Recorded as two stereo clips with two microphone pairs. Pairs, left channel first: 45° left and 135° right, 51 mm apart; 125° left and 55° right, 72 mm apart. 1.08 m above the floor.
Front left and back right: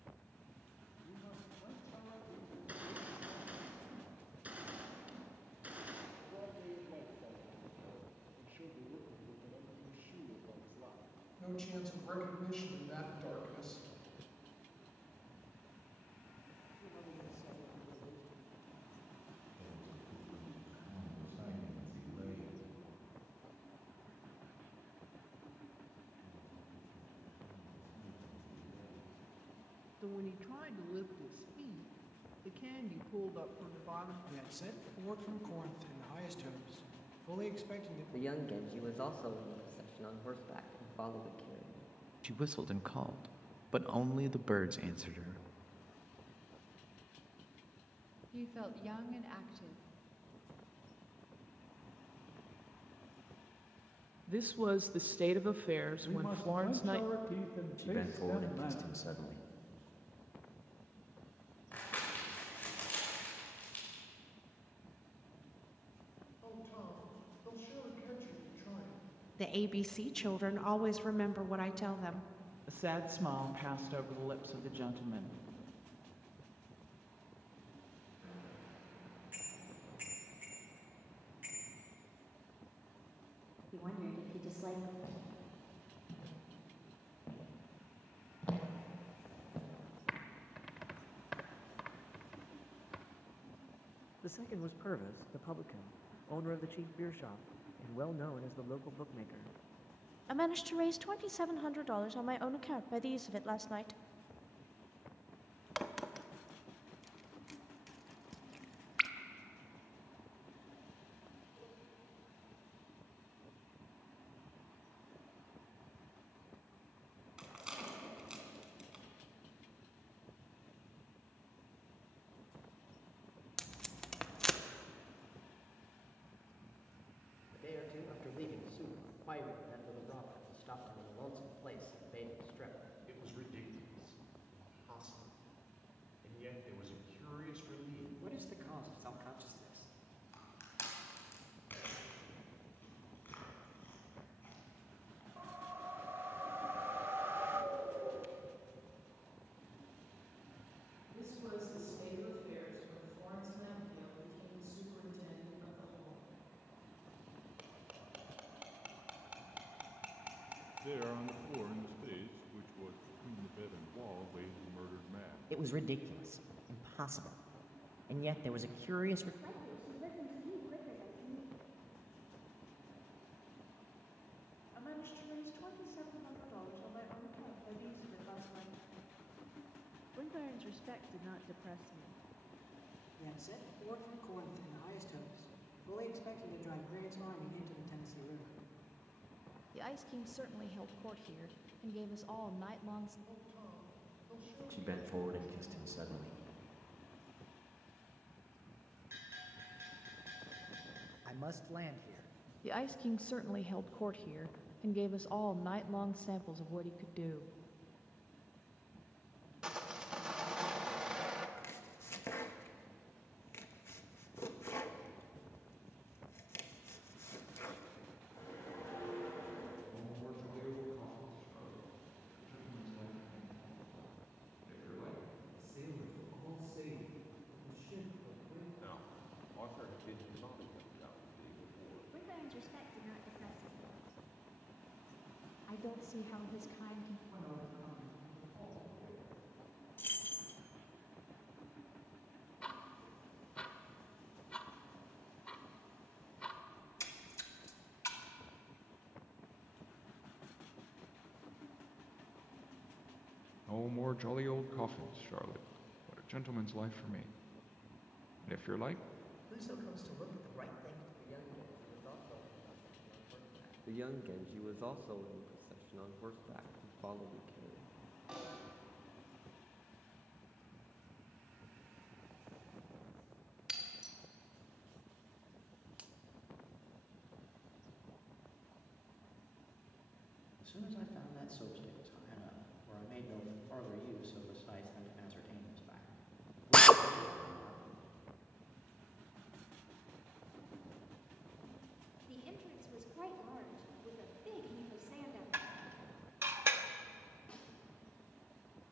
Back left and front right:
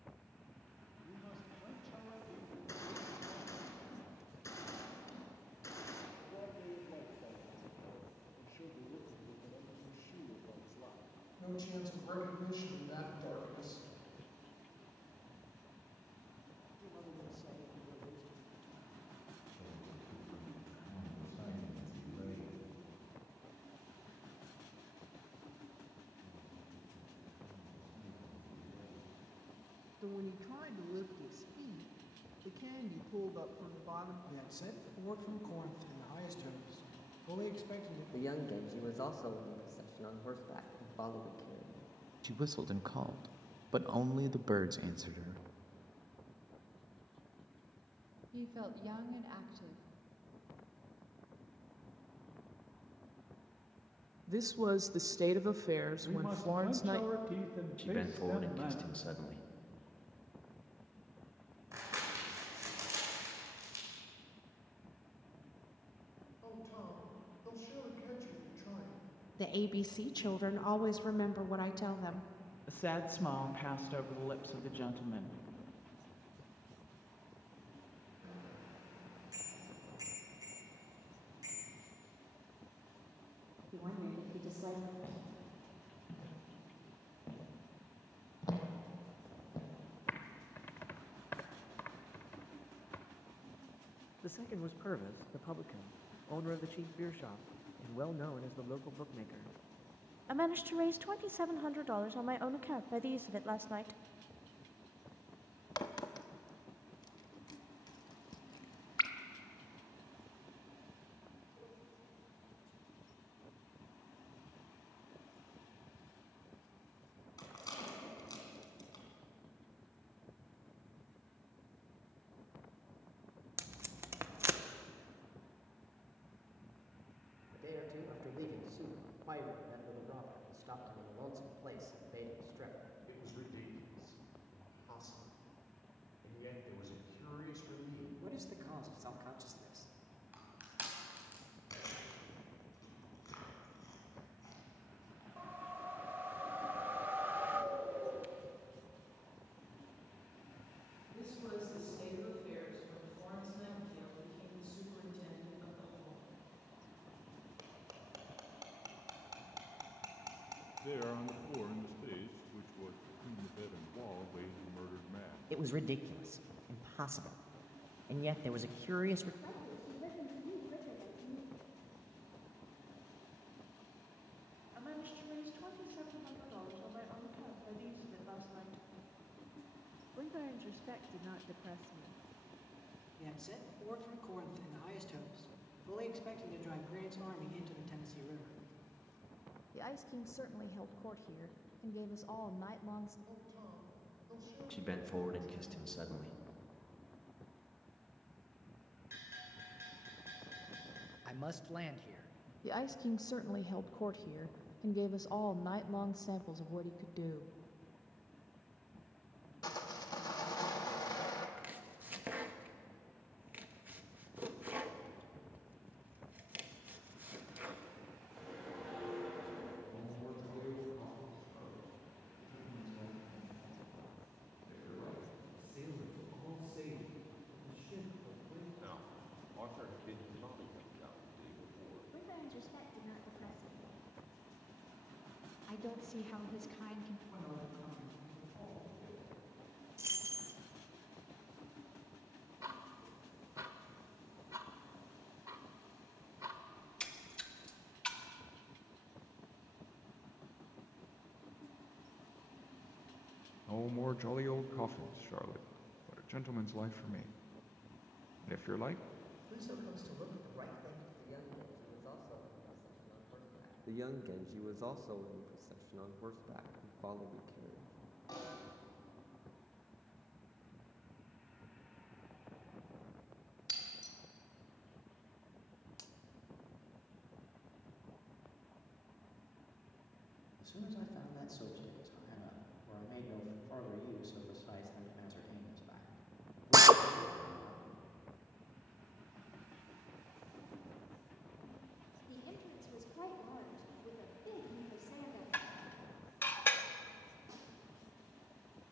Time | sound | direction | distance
1.0 | a man speaking | 40° left | 2 m
2.5 | a gunshot | 165° left | 2.5 m
6.2 | a man speaking | 170° left | 2 m
11.4 | a woman speaking | 120° left | 5 m
16.8 | a man speaking | 35° left | 2 m
19.6 | a man speaking | 175° left | 5 m
26.2 | a man speaking | 15° left | 7 m
30.0 | a woman speaking | 80° right | 1.3 m
34.3 | a man speaking | 130° left | 1.7 m
38.1 | a man speaking | 105° left | 1.7 m
42.2 | a man speaking | 65° right | 0.6 m
48.3 | a woman speaking | 60° right | 1.3 m
54.3 | a woman speaking | 80° right | 0.5 m
56.0 | a man speaking | 10° left | 1.2 m
57.8 | a man speaking | 55° left | 1.5 m
61.7 | crumpling | 10° right | 6 m
66.4 | a man speaking | 80° left | 5 m
69.4 | a woman speaking | 120° left | 1.0 m
72.7 | a woman speaking | straight behind | 1.2 m
78.2 | a bicycle bell | 80° right | 10 m
83.7 | a woman speaking | 65° right | 2 m
85.0 | footsteps | 65° left | 6.5 m
90.1 | typing on a keyboard | 135° left | 0.9 m
94.2 | a man speaking | 70° left | 0.6 m
100.3 | a woman speaking | 30° right | 0.5 m
105.8 | a crack | 130° left | 0.9 m
111.6 | a cowbell | 115° left | 7.5 m
117.4 | a rattle | 150° left | 3.5 m
123.6 | tape being pulled | 30° right | 0.8 m
127.5 | a man speaking | 20° right | 2.5 m
133.1 | a man speaking | 150° left | 4 m
138.2 | a man speaking | 85° right | 2 m
140.3 | crushing | 10° left | 4 m
141.7 | chewing | 90° left | 4.5 m
145.4 | a whoosh | 110° right | 1.0 m
151.1 | a woman speaking | 165° right | 9.5 m
157.6 | cutlery clinking | 80° right | 2.5 m
160.8 | a man speaking | 175° left | 0.9 m
165.5 | a man speaking | 105° right | 0.7 m
169.4 | a woman speaking | 165° left | 2.5 m
174.8 | a woman speaking | 10° left | 3.5 m
180.2 | a woman speaking | 80° right | 0.7 m
183.2 | a man speaking | 45° left | 2.5 m
189.7 | a woman speaking | 130° left | 0.9 m
193.3 | a man speaking | 75° right | 4.5 m
194.7 | a man speaking | 155° right | 1.7 m
199.1 | a bell | 105° right | 5.5 m
201.2 | a man speaking | 140° right | 0.8 m
202.6 | a woman speaking | 105° left | 0.8 m
209.6 | sawing | 145° left | 1.4 m
211.6 | chopping | 10° left | 1.0 m
218.3 | a whoosh | 30° left | 7 m
219.8 | a man speaking | 120° left | 9 m
225.6 | a man speaking | 120° right | 3.5 m
228.8 | a man speaking | 5° left | 2.5 m
232.1 | a woman speaking | 145° left | 1.6 m
235.7 | a woman speaking | 40° left | 1.4 m
237.3 | a man speaking | 145° right | 10 m
240.0 | keys jangling | 5° right | 0.5 m
242.6 | ticking | 25° right | 1.3 m
246.8 | a splash | 50° left | 1.7 m
253.7 | a man speaking | 95° left | 0.9 m
259.5 | a man speaking | 45° right | 3.5 m
261.2 | a man speaking | 90° left | 4 m
263.9 | a man speaking | 85° right | 1.0 m
268.3 | a snare drum | 150° left | 6.5 m
273.7 | breaking glass | 60° right | 2.5 m
276.0 | a finger snap | 160° left | 0.9 m
280.6 | a man speaking | 105° left | 3 m
286.7 | a drill | 25° right | 0.7 m
292.3 | a woman speaking | 150° left | 2.5 m
295.5 | dishes clattering | 175° right | 1.1 m
297.5 | a snare drum | 25° right | 3 m